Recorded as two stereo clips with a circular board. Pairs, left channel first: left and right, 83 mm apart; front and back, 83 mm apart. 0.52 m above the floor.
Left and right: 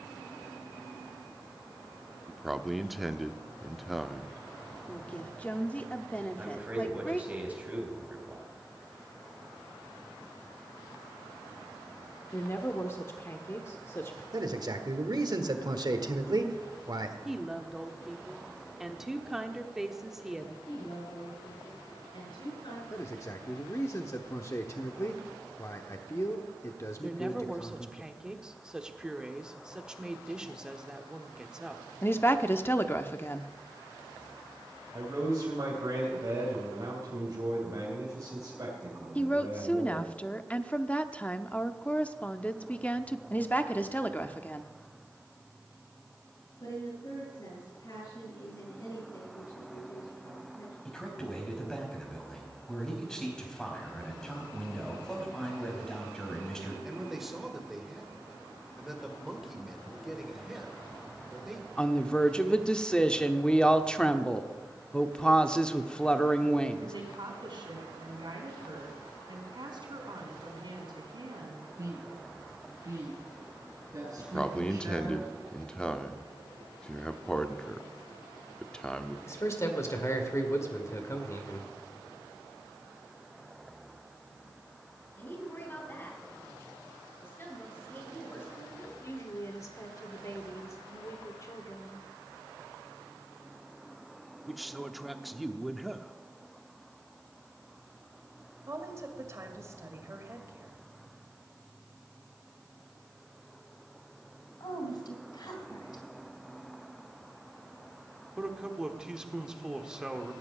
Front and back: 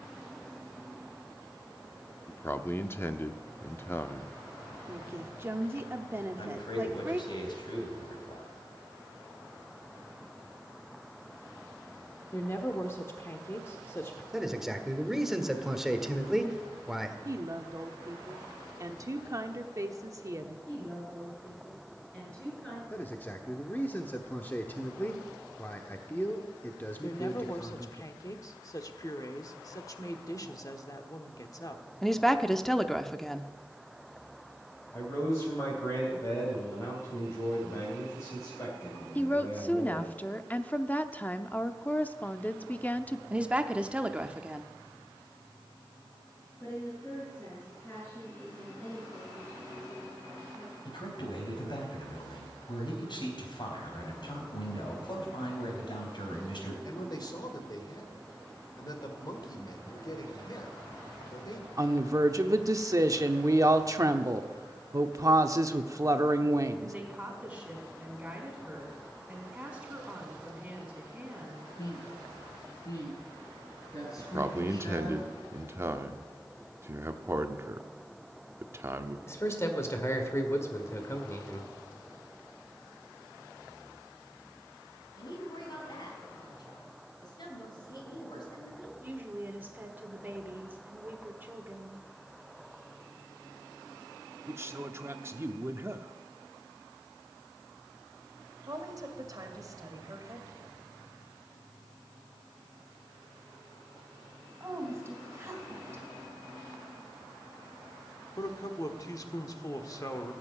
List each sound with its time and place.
2.3 s a man speaking: straight ahead, 0.7 m
4.9 s a woman speaking: 150° left, 1.0 m
6.4 s a man speaking: 20° right, 3 m
12.3 s a woman speaking: 45° left, 1.2 m
14.3 s a man speaking: 95° right, 1.4 m
17.2 s a woman speaking: 170° right, 1.0 m
20.7 s a woman speaking: 75° left, 7 m
22.9 s a man speaking: 60° left, 1.0 m
27.0 s a woman speaking: 10° right, 1.2 m
32.0 s a woman speaking: 80° left, 0.7 m
34.9 s a man speaking: 45° right, 3.5 m
39.1 s a woman speaking: 40° left, 0.7 m
43.3 s a woman speaking: 125° left, 0.8 m
46.6 s a woman speaking: 60° left, 7.5 m
50.9 s a man speaking: 10° left, 4 m
56.8 s a man speaking: 5° right, 2 m
61.8 s a woman speaking: 165° left, 0.9 m
66.8 s a woman speaking: 105° right, 4 m
71.8 s a woman speaking: 45° right, 6 m
74.2 s a man speaking: 160° left, 0.9 m
79.3 s a man speaking: 45° left, 2.0 m
85.2 s a woman speaking: 30° left, 4.5 m
89.0 s a woman speaking: 120° left, 1.9 m
94.5 s a man speaking: 175° right, 0.8 m
98.7 s a woman speaking: 140° right, 2.0 m
104.6 s a woman speaking: 120° left, 3.5 m
108.4 s a man speaking: 10° right, 1.2 m